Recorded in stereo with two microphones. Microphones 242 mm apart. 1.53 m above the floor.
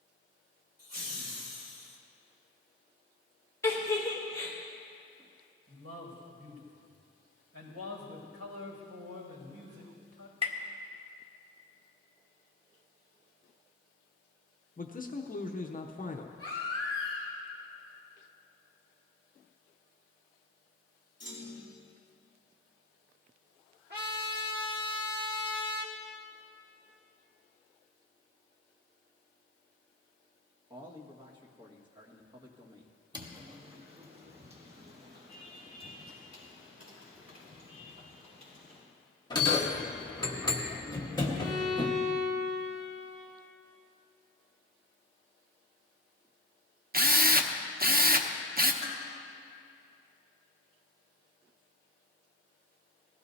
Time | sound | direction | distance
0.8 | laughter | 40° right (ahead or behind) | 3.5 m
3.6 | a giggle | 10° left (ahead or behind) | 3 m
5.7 | a man speaking | 75° right (ahead or behind) | 6 m
10.4 | tapping | 25° right (ahead or behind) | 1.4 m
14.8 | a man speaking | 35° left (ahead or behind) | 0.8 m
16.4 | a baby crying | 20° left (ahead or behind) | 5.5 m
21.2 | a clunk | 85° right | 3.5 m
23.9 | a trumpet | 40° right (ahead or behind) | 1.7 m
30.7 | a man speaking | 20° right (ahead or behind) | 1.8 m
33.1 | footsteps | 15° right (ahead or behind) | 1.6 m
39.3 | a bell | 15° left (ahead or behind) | 1.5 m
41.4 | a violin | 70° right (ahead or behind) | 3.5 m
46.9 | a drill | 40° right (ahead or behind) | 0.8 m
48.8 | dishes clattering | 50° right (ahead or behind) | 4 m